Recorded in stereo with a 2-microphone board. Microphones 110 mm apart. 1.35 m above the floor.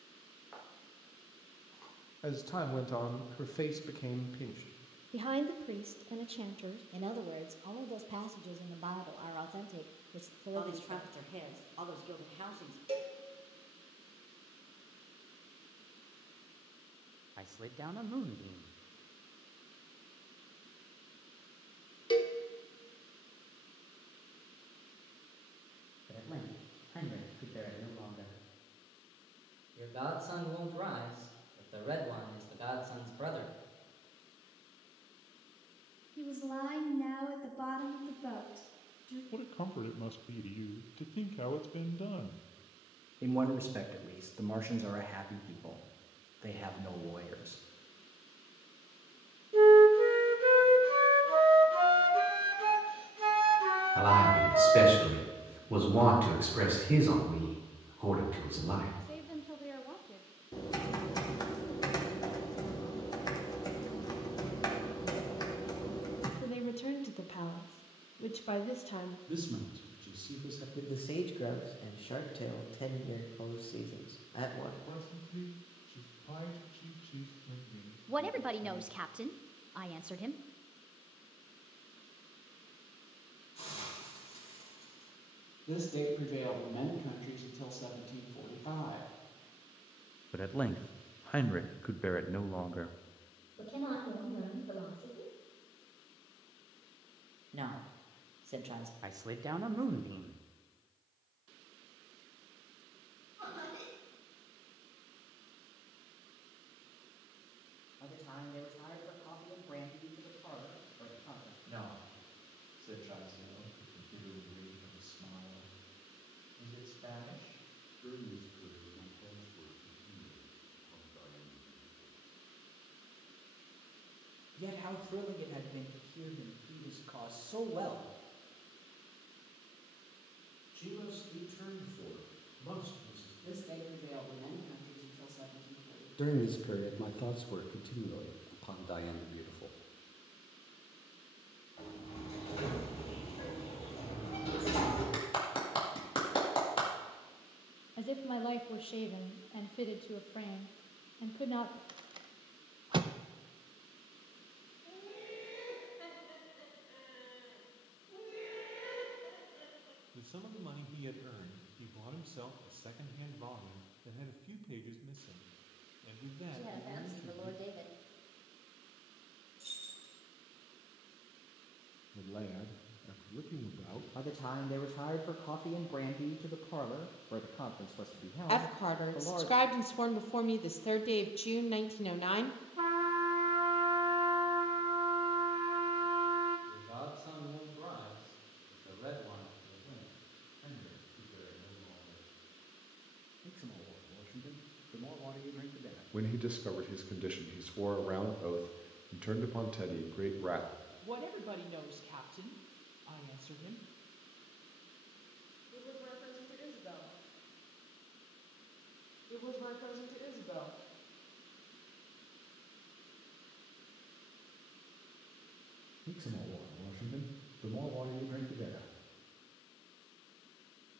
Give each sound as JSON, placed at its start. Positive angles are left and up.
{"t": 0.5, "sound": "footsteps", "side_deg": 5, "distance_m": 4.5}
{"t": 2.2, "sound": "a man speaking", "side_deg": 35, "distance_m": 1.0}
{"t": 5.1, "sound": "a woman speaking", "side_deg": -70, "distance_m": 0.7}
{"t": 6.9, "sound": "a woman speaking", "side_deg": -80, "distance_m": 0.7}
{"t": 10.6, "sound": "a woman speaking", "side_deg": -90, "distance_m": 1.2}
{"t": 12.9, "sound": "a cowbell", "side_deg": -60, "distance_m": 2.0}
{"t": 17.4, "sound": "a man speaking", "side_deg": -40, "distance_m": 0.5}
{"t": 22.1, "sound": "a cowbell", "side_deg": 50, "distance_m": 1.1}
{"t": 26.1, "sound": "a man speaking", "side_deg": 10, "distance_m": 1.6}
{"t": 29.8, "sound": "a man speaking", "side_deg": -75, "distance_m": 2.5}
{"t": 36.1, "sound": "a woman speaking", "side_deg": 20, "distance_m": 3.0}
{"t": 39.3, "sound": "a man speaking", "side_deg": 75, "distance_m": 0.7}
{"t": 43.2, "sound": "a man speaking", "side_deg": -25, "distance_m": 1.4}
{"t": 49.5, "sound": "a flute", "side_deg": -60, "distance_m": 1.2}
{"t": 54.0, "sound": "a man speaking", "side_deg": -20, "distance_m": 5.5}
{"t": 59.0, "sound": "a woman speaking", "side_deg": 5, "distance_m": 0.6}
{"t": 60.5, "sound": "typing on a keyboard", "side_deg": 40, "distance_m": 1.3}
{"t": 66.4, "sound": "a woman speaking", "side_deg": 80, "distance_m": 0.9}
{"t": 69.3, "sound": "a man speaking", "side_deg": -50, "distance_m": 1.9}
{"t": 70.8, "sound": "a man speaking", "side_deg": 60, "distance_m": 1.4}
{"t": 74.8, "sound": "a man speaking", "side_deg": 65, "distance_m": 2.0}
{"t": 78.1, "sound": "a woman speaking", "side_deg": -10, "distance_m": 0.6}
{"t": 83.5, "sound": "a hiss", "side_deg": 85, "distance_m": 3.5}
{"t": 85.7, "sound": "a woman speaking", "side_deg": 85, "distance_m": 2.5}
{"t": 90.3, "sound": "a man speaking", "side_deg": 15, "distance_m": 0.7}
{"t": 93.6, "sound": "a woman speaking", "side_deg": 65, "distance_m": 3.5}
{"t": 97.5, "sound": "a man speaking", "side_deg": -75, "distance_m": 1.2}
{"t": 99.0, "sound": "a man speaking", "side_deg": -35, "distance_m": 0.8}
{"t": 103.4, "sound": "laughter", "side_deg": -35, "distance_m": 4.5}
{"t": 108.0, "sound": "a man speaking", "side_deg": 25, "distance_m": 2.0}
{"t": 111.7, "sound": "a man speaking", "side_deg": -45, "distance_m": 3.0}
{"t": 118.0, "sound": "a man speaking", "side_deg": 40, "distance_m": 3.0}
{"t": 124.6, "sound": "a man speaking", "side_deg": -50, "distance_m": 1.8}
{"t": 130.7, "sound": "a man speaking", "side_deg": 20, "distance_m": 5.0}
{"t": 133.4, "sound": "a woman speaking", "side_deg": -35, "distance_m": 3.5}
{"t": 136.2, "sound": "a man speaking", "side_deg": 55, "distance_m": 1.2}
{"t": 141.8, "sound": "a sliding door", "side_deg": 85, "distance_m": 5.0}
{"t": 145.1, "sound": "a clap", "side_deg": 55, "distance_m": 2.0}
{"t": 148.0, "sound": "a woman speaking", "side_deg": 60, "distance_m": 0.8}
{"t": 151.9, "sound": "a rattle", "side_deg": -50, "distance_m": 0.5}
{"t": 154.8, "sound": "laughter", "side_deg": 20, "distance_m": 3.0}
{"t": 160.1, "sound": "a man speaking", "side_deg": -55, "distance_m": 1.1}
{"t": 166.5, "sound": "a woman speaking", "side_deg": -35, "distance_m": 1.7}
{"t": 169.6, "sound": "keys jangling", "side_deg": -80, "distance_m": 1.4}
{"t": 172.1, "sound": "a man speaking", "side_deg": 15, "distance_m": 1.0}
{"t": 174.2, "sound": "a man speaking", "side_deg": 40, "distance_m": 0.7}
{"t": 178.5, "sound": "a woman speaking", "side_deg": 70, "distance_m": 0.7}
{"t": 182.8, "sound": "a trumpet", "side_deg": -75, "distance_m": 3.0}
{"t": 186.7, "sound": "a man speaking", "side_deg": -50, "distance_m": 2.5}
{"t": 189.6, "sound": "a man speaking", "side_deg": 65, "distance_m": 3.0}
{"t": 193.4, "sound": "a man speaking", "side_deg": -20, "distance_m": 1.4}
{"t": 196.1, "sound": "a man speaking", "side_deg": -10, "distance_m": 1.2}
{"t": 201.0, "sound": "a woman speaking", "side_deg": -60, "distance_m": 1.1}
{"t": 205.7, "sound": "a woman speaking", "side_deg": 20, "distance_m": 3.5}
{"t": 209.3, "sound": "a woman speaking", "side_deg": 75, "distance_m": 1.8}
{"t": 216.1, "sound": "a man speaking", "side_deg": -45, "distance_m": 1.4}